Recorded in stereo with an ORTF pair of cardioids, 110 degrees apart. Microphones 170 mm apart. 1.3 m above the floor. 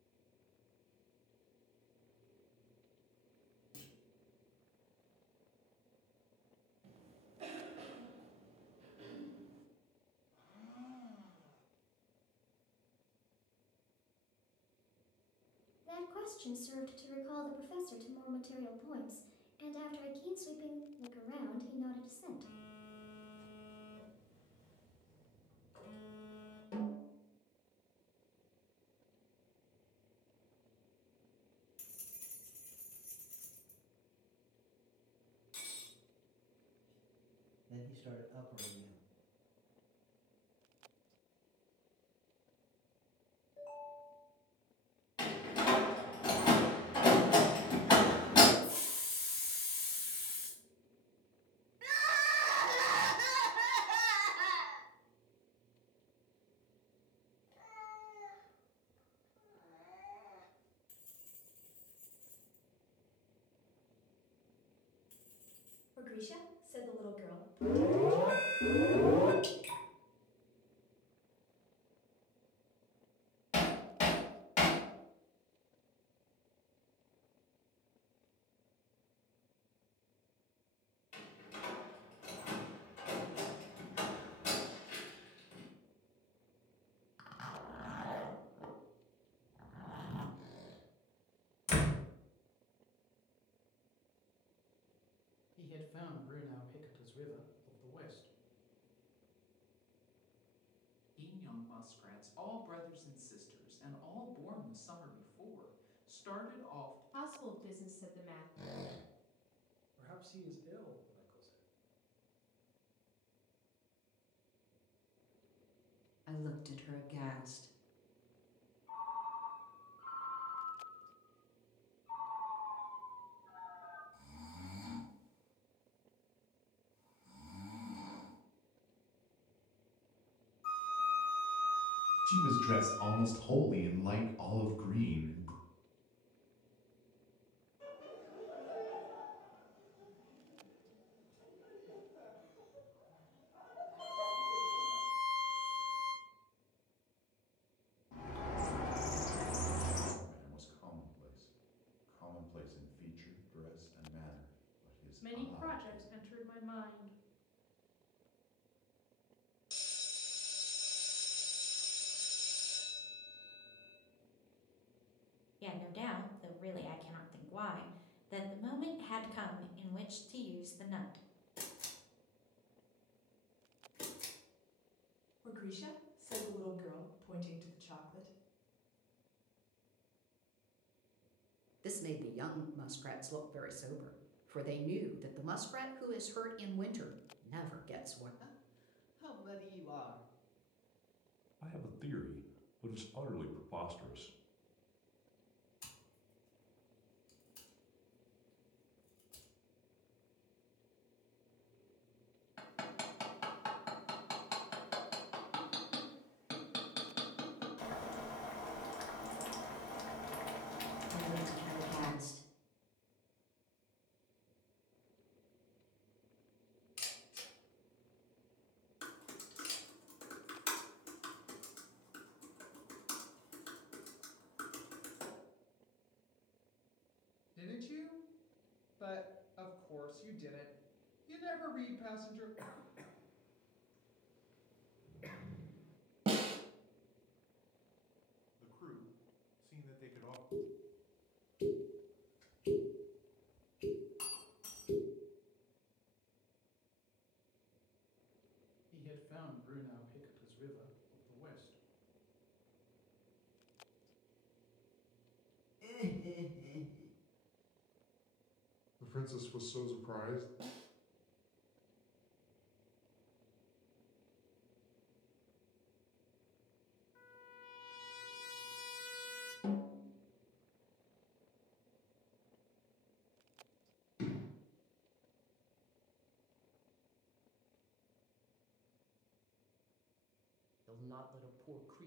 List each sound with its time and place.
3.7 s a clunk: 25° left, 0.5 m
6.8 s a cough: 40° right, 0.6 m
10.3 s a blender: 65° left, 0.6 m
15.9 s a woman speaking: 30° left, 0.8 m
22.4 s a phone buzzing: 45° left, 1.1 m
26.7 s a snare drum: 55° left, 1.2 m
31.8 s keys jangling: 40° left, 0.9 m
35.5 s cutlery clinking: 65° left, 1.2 m
37.7 s a man speaking: 55° right, 0.7 m
43.6 s a ringtone: 45° left, 1.0 m
45.2 s a door slam: 25° left, 0.9 m
48.6 s a hiss: 65° left, 0.9 m
51.8 s crying: 65° right, 0.5 m
57.5 s a cat meowing: 50° left, 1.3 m
60.9 s keys jangling: 55° left, 1.0 m
66.0 s a woman speaking: 50° left, 1.1 m
67.6 s an alarm: 50° left, 1.0 m
69.4 s dripping: 45° left, 1.2 m
73.5 s hammering: 45° left, 0.8 m
81.1 s a door slam: 45° left, 1.0 m
87.2 s a zipper: straight ahead, 0.7 m
90.3 s a squeak: 20° left, 0.8 m
91.7 s a door slam: 40° left, 1.0 m
95.6 s a man speaking: 30° left, 0.7 m
101.2 s a woman speaking: 70° left, 0.9 m
107.1 s a woman speaking: 40° left, 1.3 m
108.6 s a squeak: 20° left, 0.6 m
110.0 s a man speaking: 70° right, 0.8 m
116.3 s a woman speaking: 70° left, 0.7 m
118.9 s a ringtone: 45° left, 1.1 m
124.1 s snoring: 65° left, 1.2 m
130.6 s a flute: 55° left, 1.0 m
132.3 s a man speaking: 60° left, 1.2 m
137.8 s laughter: 35° left, 1.2 m
144.0 s a violin: 5° left, 0.6 m
148.1 s a bird: 50° left, 0.6 m
150.2 s a man speaking: 40° left, 0.8 m
155.2 s a woman speaking: 60° left, 0.8 m
159.7 s a bell: 25° left, 0.5 m
165.6 s a woman speaking: 35° left, 0.7 m
171.6 s a camera shutter: 55° left, 1.2 m
175.4 s a woman speaking: 45° left, 1.4 m
181.8 s a woman speaking: 65° right, 0.6 m
188.4 s a man speaking: 55° left, 0.7 m
191.6 s a man speaking: straight ahead, 0.6 m
195.8 s scissors: 60° left, 1.0 m
202.6 s hammering: 20° left, 0.8 m
207.8 s boiling: 60° left, 0.7 m
211.1 s a woman speaking: 45° left, 1.3 m
217.0 s a camera shutter: 60° left, 1.1 m
219.0 s typing on a keyboard: 35° left, 0.9 m
227.6 s a woman speaking: 30° left, 0.8 m
232.6 s a cough: 10° left, 0.5 m
236.3 s a snare drum: 35° right, 0.6 m
238.6 s a man speaking: 55° left, 0.7 m
240.5 s a pop: 50° left, 1.0 m
244.2 s breaking glass: 55° left, 1.3 m
248.9 s a man speaking: 65° left, 1.0 m
255.8 s laughter: 70° left, 1.2 m
259.0 s a man speaking: 30° left, 0.7 m
260.6 s a snare drum: 35° right, 0.6 m
267.1 s a trumpet: 50° left, 1.0 m
269.6 s a snare drum: 30° left, 0.8 m
274.2 s an explosion: 65° left, 1.2 m
280.9 s a woman speaking: 20° right, 0.5 m